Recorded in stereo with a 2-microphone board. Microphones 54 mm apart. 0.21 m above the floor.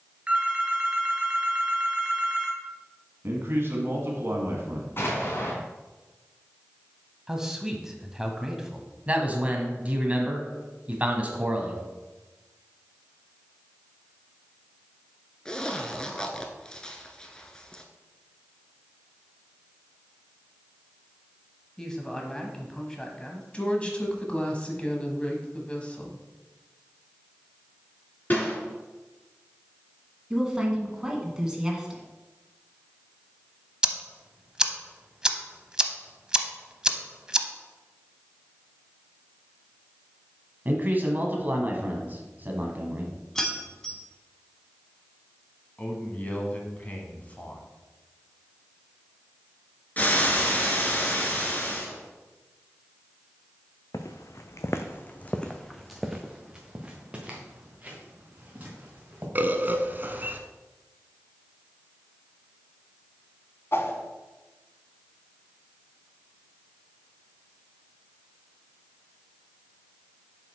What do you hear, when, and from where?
0.3 s a phone ringing: 20° right (ahead or behind), 1.0 m
3.2 s a man speaking: 50° right (ahead or behind), 1.8 m
5.0 s an explosion: 45° left (ahead or behind), 2.5 m
7.3 s a man speaking: 10° right (ahead or behind), 1.0 m
9.1 s a man speaking: 25° right (ahead or behind), 1.1 m
15.4 s a zipper: 15° left (ahead or behind), 0.8 m
21.8 s a man speaking: 10° left (ahead or behind), 1.0 m
23.5 s a woman speaking: 20° left (ahead or behind), 1.1 m
28.3 s a snare drum: 35° left (ahead or behind), 3 m
30.3 s a woman speaking: 10° right (ahead or behind), 1.6 m
33.8 s ticking: 15° right (ahead or behind), 0.6 m
40.6 s a man speaking: 35° right (ahead or behind), 1.4 m
43.4 s keys jangling: 10° left (ahead or behind), 1.1 m
45.8 s a man speaking: 30° left (ahead or behind), 1.4 m
50.0 s frying: 30° left (ahead or behind), 1.5 m
53.9 s footsteps: 80° left, 1.0 m; by 59.2 s 30° right (ahead or behind), 3 m
59.4 s a bird: 40° right (ahead or behind), 0.6 m
63.7 s a whoosh: 50° left (ahead or behind), 1.0 m